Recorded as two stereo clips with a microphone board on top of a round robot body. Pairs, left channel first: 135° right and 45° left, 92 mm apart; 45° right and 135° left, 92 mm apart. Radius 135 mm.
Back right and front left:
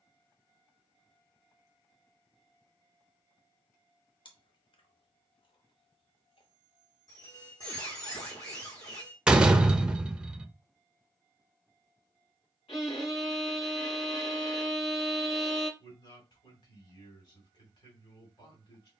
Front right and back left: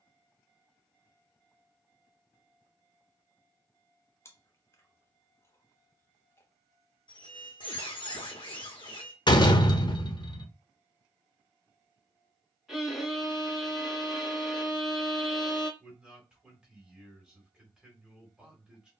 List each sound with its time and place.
4.2 s chewing: 105° right, 1.0 m
7.1 s a squeak: 80° right, 1.7 m
9.3 s a door slam: 35° right, 0.8 m
12.7 s a violin: 140° right, 3.5 m
15.8 s a man speaking: 145° right, 2.5 m